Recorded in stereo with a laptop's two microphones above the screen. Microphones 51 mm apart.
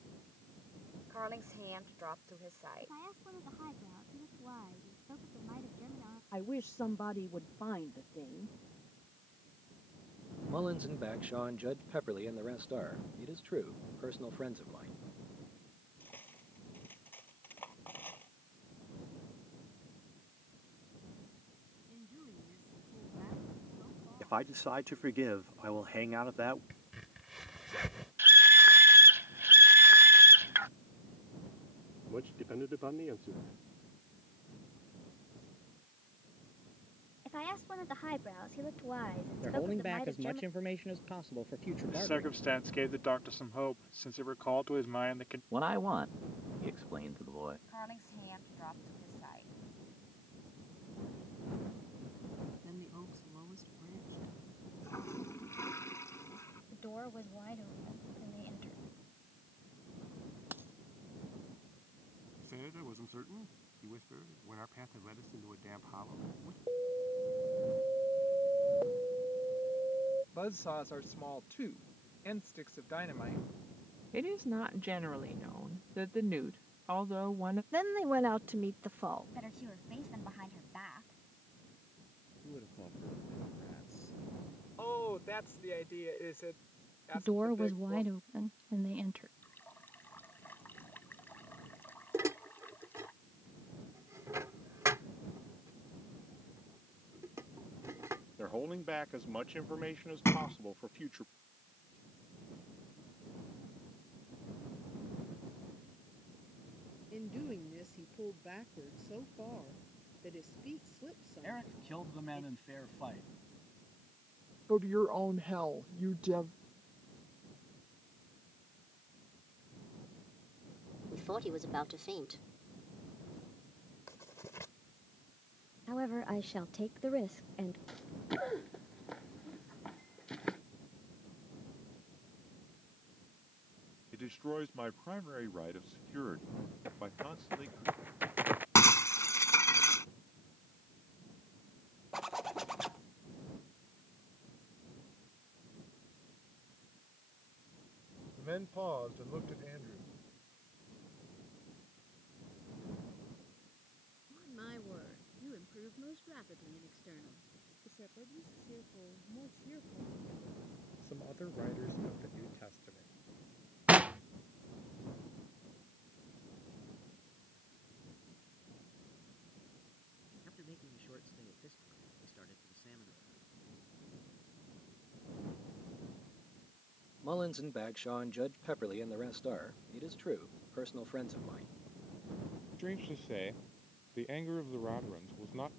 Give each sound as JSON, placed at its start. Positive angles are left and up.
{"t": 1.1, "sound": "a woman speaking", "side_deg": -70}
{"t": 2.8, "sound": "a woman speaking", "side_deg": -55}
{"t": 6.3, "sound": "a woman speaking", "side_deg": 65}
{"t": 10.5, "sound": "a man speaking", "side_deg": -30}
{"t": 16.0, "sound": "cutlery clinking", "side_deg": 40}
{"t": 21.9, "sound": "a woman speaking", "side_deg": -35}
{"t": 24.2, "sound": "a man speaking", "side_deg": -55}
{"t": 26.7, "sound": "a crack", "side_deg": -5}
{"t": 28.2, "sound": "a scream", "side_deg": -50}
{"t": 32.1, "sound": "a man speaking", "side_deg": -45}
{"t": 37.2, "sound": "a woman speaking", "side_deg": 25}
{"t": 39.4, "sound": "a man speaking", "side_deg": -5}
{"t": 41.9, "sound": "a man speaking", "side_deg": 30}
{"t": 45.5, "sound": "a man speaking", "side_deg": -35}
{"t": 47.7, "sound": "a woman speaking", "side_deg": 70}
{"t": 52.6, "sound": "a woman speaking", "side_deg": -65}
{"t": 54.8, "sound": "a toilet flushing", "side_deg": 65}
{"t": 56.7, "sound": "a woman speaking", "side_deg": 45}
{"t": 60.5, "sound": "a dropped coin", "side_deg": -45}
{"t": 62.4, "sound": "a man speaking", "side_deg": -55}
{"t": 66.7, "sound": "an alarm", "side_deg": -40}
{"t": 70.3, "sound": "a woman speaking", "side_deg": 45}
{"t": 74.1, "sound": "a woman speaking", "side_deg": -40}
{"t": 77.7, "sound": "a woman speaking", "side_deg": -40}
{"t": 79.3, "sound": "a woman speaking", "side_deg": -10}
{"t": 82.4, "sound": "a man speaking", "side_deg": 80}
{"t": 84.8, "sound": "a woman speaking", "side_deg": 45}
{"t": 87.1, "sound": "a woman speaking", "side_deg": -30}
{"t": 89.4, "sound": "a running tap", "side_deg": 40}
{"t": 92.1, "sound": "dishes clattering", "side_deg": -80}
{"t": 98.4, "sound": "a man speaking", "side_deg": -15}
{"t": 100.2, "sound": "a thud", "side_deg": 60}
{"t": 107.1, "sound": "a woman speaking", "side_deg": -5}
{"t": 111.4, "sound": "a man speaking", "side_deg": 10}
{"t": 114.7, "sound": "a woman speaking", "side_deg": -20}
{"t": 121.1, "sound": "a woman speaking", "side_deg": -10}
{"t": 124.1, "sound": "writing", "side_deg": 70}
{"t": 125.9, "sound": "a woman speaking", "side_deg": 0}
{"t": 127.9, "sound": "running footsteps", "side_deg": 5}
{"t": 134.1, "sound": "a man speaking", "side_deg": -10}
{"t": 136.8, "sound": "footsteps", "side_deg": -40}
{"t": 138.8, "sound": "breaking glass", "side_deg": 65}
{"t": 142.1, "sound": "a zipper", "side_deg": -5}
{"t": 148.4, "sound": "a man speaking", "side_deg": -35}
{"t": 154.3, "sound": "a woman speaking", "side_deg": -5}
{"t": 157.8, "sound": "a woman speaking", "side_deg": 60}
{"t": 161.0, "sound": "a man speaking", "side_deg": 55}
{"t": 163.9, "sound": "knocking", "side_deg": -25}
{"t": 170.4, "sound": "a man speaking", "side_deg": 30}
{"t": 177.2, "sound": "a man speaking", "side_deg": 15}
{"t": 182.8, "sound": "a man speaking", "side_deg": 0}